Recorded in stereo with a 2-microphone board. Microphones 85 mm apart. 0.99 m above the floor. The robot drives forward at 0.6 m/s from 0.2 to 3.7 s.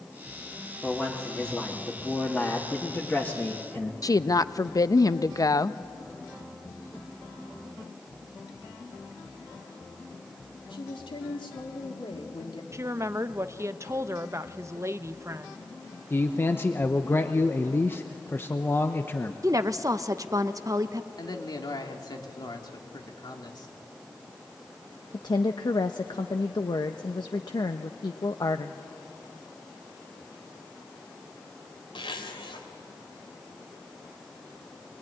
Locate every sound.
0.8 s a man speaking: 10° left (ahead or behind), 3 m; by 3.9 s 20° left (ahead or behind), 1.6 m
4.0 s a woman speaking: 40° left (ahead or behind), 0.6 m
10.7 s a woman speaking: 75° left (ahead or behind), 2.5 m
12.7 s a woman speaking: 35° right (ahead or behind), 0.7 m
16.1 s a man speaking: 25° left (ahead or behind), 0.8 m
19.4 s a woman speaking: 40° right (ahead or behind), 0.8 m
21.2 s a man speaking: 55° left (ahead or behind), 2.5 m
25.1 s a woman speaking: 55° left (ahead or behind), 0.7 m
31.9 s a zipper: 90° left, 2.5 m